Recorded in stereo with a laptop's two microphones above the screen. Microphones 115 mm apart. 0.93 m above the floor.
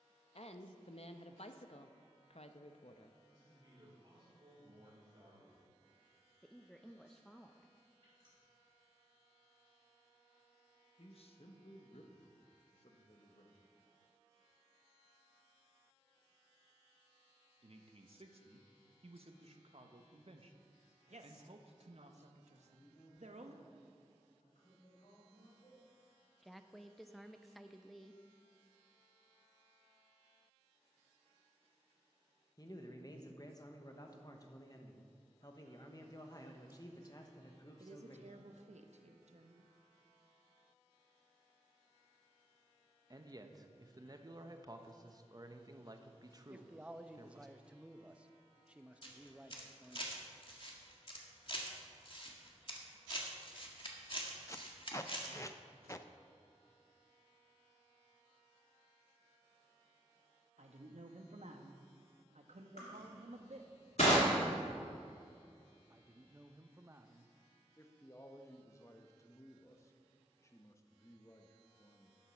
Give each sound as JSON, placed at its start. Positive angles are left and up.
{"t": 0.3, "sound": "a woman speaking", "side_deg": 60, "distance_m": 0.6}
{"t": 3.3, "sound": "a man speaking", "side_deg": -45, "distance_m": 3.0}
{"t": 6.4, "sound": "a woman speaking", "side_deg": 5, "distance_m": 0.5}
{"t": 8.0, "sound": "dripping", "side_deg": -45, "distance_m": 3.5}
{"t": 11.0, "sound": "a man speaking", "side_deg": 55, "distance_m": 1.1}
{"t": 17.6, "sound": "a man speaking", "side_deg": -55, "distance_m": 0.8}
{"t": 21.1, "sound": "a man speaking", "side_deg": -75, "distance_m": 0.9}
{"t": 22.5, "sound": "a man speaking", "side_deg": 65, "distance_m": 5.0}
{"t": 26.4, "sound": "a woman speaking", "side_deg": 0, "distance_m": 0.7}
{"t": 32.6, "sound": "a man speaking", "side_deg": 30, "distance_m": 1.1}
{"t": 37.8, "sound": "a woman speaking", "side_deg": -75, "distance_m": 0.8}
{"t": 43.1, "sound": "a man speaking", "side_deg": -35, "distance_m": 0.9}
{"t": 46.5, "sound": "a man speaking", "side_deg": -10, "distance_m": 0.7}
{"t": 49.0, "sound": "a camera shutter", "side_deg": 45, "distance_m": 1.6}
{"t": 54.5, "sound": "tape being pulled", "side_deg": 25, "distance_m": 0.5}
{"t": 60.6, "sound": "a man speaking", "side_deg": -75, "distance_m": 0.9}
{"t": 62.8, "sound": "crushing", "side_deg": 70, "distance_m": 2.5}
{"t": 65.9, "sound": "a man speaking", "side_deg": -25, "distance_m": 0.7}
{"t": 67.8, "sound": "a man speaking", "side_deg": 25, "distance_m": 1.1}